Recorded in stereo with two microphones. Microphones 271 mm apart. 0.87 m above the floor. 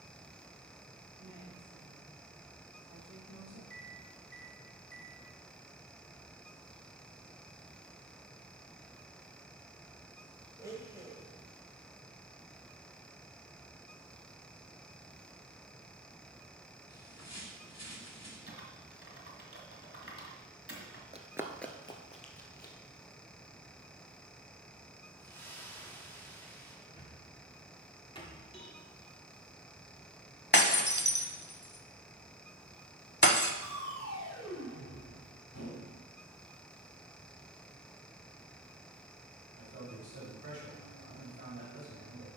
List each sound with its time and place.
1.2 s a woman speaking: 50° right (ahead or behind), 3.5 m; by 3.6 s 75° right (ahead or behind), 2.5 m
3.7 s a microwave: 40° right (ahead or behind), 2.5 m
10.6 s a blender: 10° right (ahead or behind), 1.9 m
16.9 s a bird: 75° left (ahead or behind), 2.5 m
18.5 s typing on a keyboard: 55° right (ahead or behind), 2 m
21.1 s running footsteps: 25° right (ahead or behind), 0.9 m; by 22.7 s 35° left (ahead or behind), 2 m
25.2 s a splash: 10° left (ahead or behind), 1.7 m
26.9 s a cupboard door: 20° left (ahead or behind), 1.7 m
28.5 s a cowbell: 20° left (ahead or behind), 2.0 m
30.5 s breaking glass: 40° left (ahead or behind), 0.9 m
33.6 s crushing: 80° left, 2.5 m
39.6 s a man speaking: 65° right (ahead or behind), 5 m